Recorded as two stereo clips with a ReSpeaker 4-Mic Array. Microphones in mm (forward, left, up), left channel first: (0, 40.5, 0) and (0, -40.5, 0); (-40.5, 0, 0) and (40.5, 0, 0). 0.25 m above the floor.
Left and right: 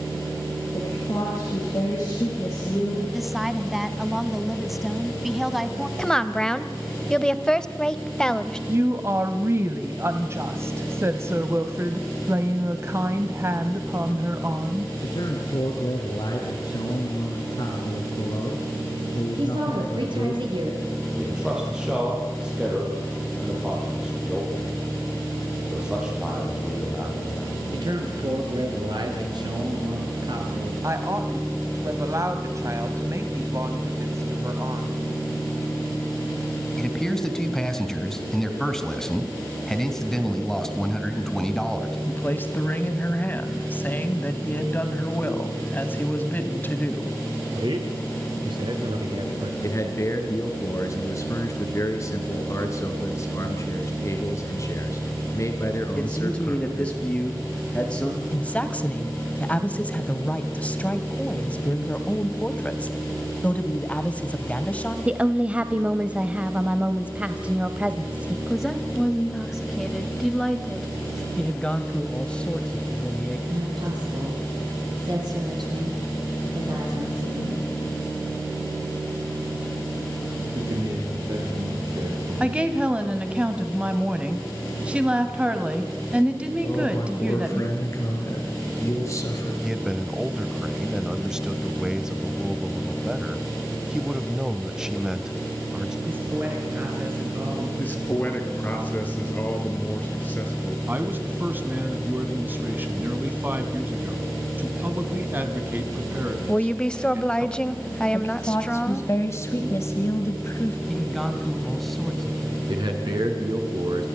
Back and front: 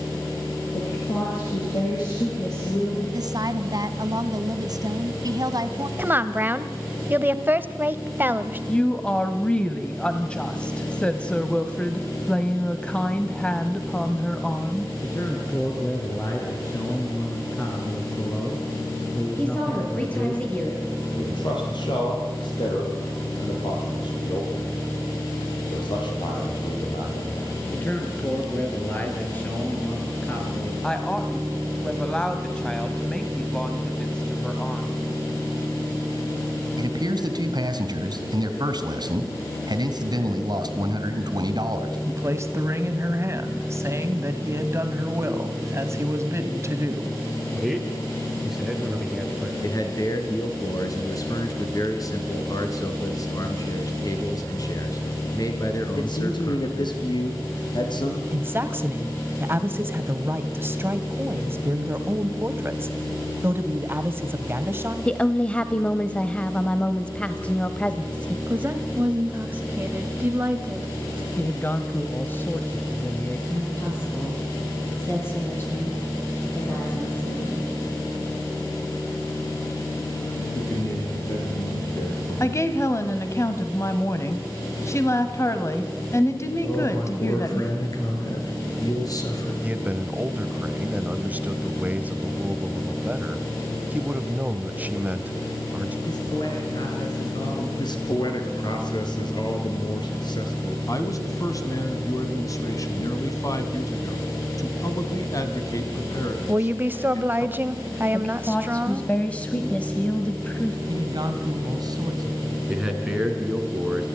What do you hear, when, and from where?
0.7 s a woman speaking: 145° left, 7.5 m; by 3.0 s 150° left, 6.5 m
3.1 s a woman speaking: 5° right, 1.7 m
6.0 s a woman speaking: 20° left, 1.0 m
8.7 s a woman speaking: 110° right, 1.1 m
15.0 s a man speaking: 125° left, 3 m
19.4 s a woman speaking: 105° right, 6.5 m
21.1 s a man speaking: 170° right, 6.5 m
27.7 s a man speaking: 115° right, 4.5 m
30.8 s a woman speaking: 105° right, 1.6 m
36.8 s a man speaking: 5° left, 2.5 m
42.0 s a man speaking: 35° left, 2.0 m
47.5 s a man speaking: 85° right, 4 m
49.6 s a man speaking: 140° left, 3.5 m
56.0 s a man speaking: 165° left, 4 m
58.3 s a woman speaking: 30° left, 1.7 m
65.0 s a woman speaking: 130° right, 0.9 m
68.5 s a woman speaking: 10° right, 1.5 m
71.4 s a man speaking: 155° left, 1.0 m
73.5 s a woman speaking: 120° right, 7 m
80.3 s a man speaking: 130° right, 6.5 m
82.4 s a woman speaking: 155° right, 1.5 m
86.6 s a man speaking: 145° left, 4.5 m
89.6 s a man speaking: 20° right, 0.9 m
96.0 s a man speaking: 155° right, 4 m
97.8 s a man speaking: 160° left, 3.5 m
100.9 s a man speaking: 150° right, 2.5 m
106.5 s a woman speaking: 25° left, 1.1 m
108.1 s a woman speaking: 120° left, 1.3 m
110.9 s a man speaking: 5° left, 2.5 m
112.7 s a man speaking: 80° right, 3.5 m